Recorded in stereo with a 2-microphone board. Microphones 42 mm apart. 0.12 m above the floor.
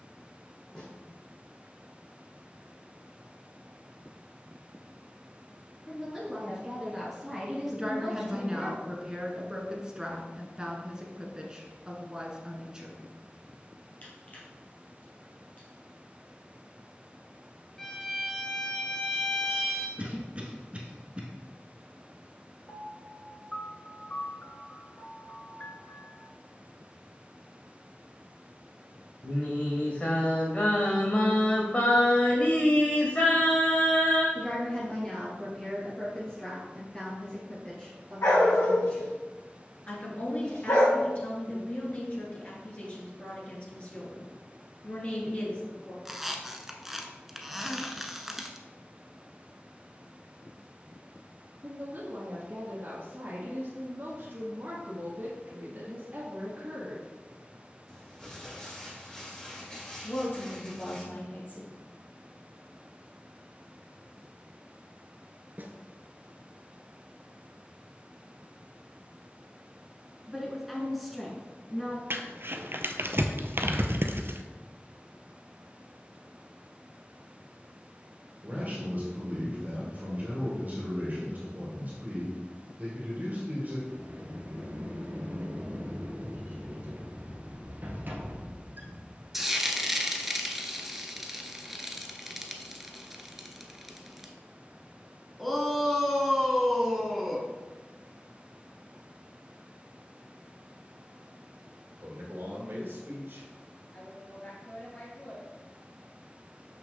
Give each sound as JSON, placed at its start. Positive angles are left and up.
{"t": 0.8, "sound": "a snare drum", "side_deg": 20, "distance_m": 2.5}
{"t": 5.9, "sound": "a woman speaking", "side_deg": -5, "distance_m": 2.0}
{"t": 7.7, "sound": "a woman speaking", "side_deg": -20, "distance_m": 1.2}
{"t": 14.0, "sound": "crushing", "side_deg": 35, "distance_m": 2.5}
{"t": 17.8, "sound": "a violin", "side_deg": 10, "distance_m": 1.1}
{"t": 20.0, "sound": "a cough", "side_deg": -30, "distance_m": 1.3}
{"t": 22.7, "sound": "a piano", "side_deg": 25, "distance_m": 0.5}
{"t": 29.2, "sound": "singing", "side_deg": 35, "distance_m": 2.0}
{"t": 34.4, "sound": "a woman speaking", "side_deg": 15, "distance_m": 2.5}
{"t": 38.2, "sound": "a dog barking", "side_deg": 85, "distance_m": 2.5}
{"t": 39.9, "sound": "a woman speaking", "side_deg": 35, "distance_m": 2.5}
{"t": 46.0, "sound": "a squeak", "side_deg": -5, "distance_m": 0.7}
{"t": 51.6, "sound": "a woman speaking", "side_deg": -45, "distance_m": 1.5}
{"t": 57.9, "sound": "crumpling", "side_deg": 15, "distance_m": 2.0}
{"t": 60.0, "sound": "a woman speaking", "side_deg": 30, "distance_m": 3.0}
{"t": 65.6, "sound": "a snare drum", "side_deg": -45, "distance_m": 0.7}
{"t": 70.3, "sound": "a woman speaking", "side_deg": 0, "distance_m": 1.3}
{"t": 72.1, "sound": "crumpling", "side_deg": -60, "distance_m": 0.6}
{"t": 78.4, "sound": "a man speaking", "side_deg": -40, "distance_m": 2.5}
{"t": 83.9, "sound": "a sliding door", "side_deg": -50, "distance_m": 1.3}
{"t": 89.3, "sound": "frying", "side_deg": -5, "distance_m": 0.7}
{"t": 95.4, "sound": "a shout", "side_deg": 0, "distance_m": 1.2}
{"t": 102.0, "sound": "a man speaking", "side_deg": -55, "distance_m": 2.0}
{"t": 103.9, "sound": "a woman speaking", "side_deg": 35, "distance_m": 2.0}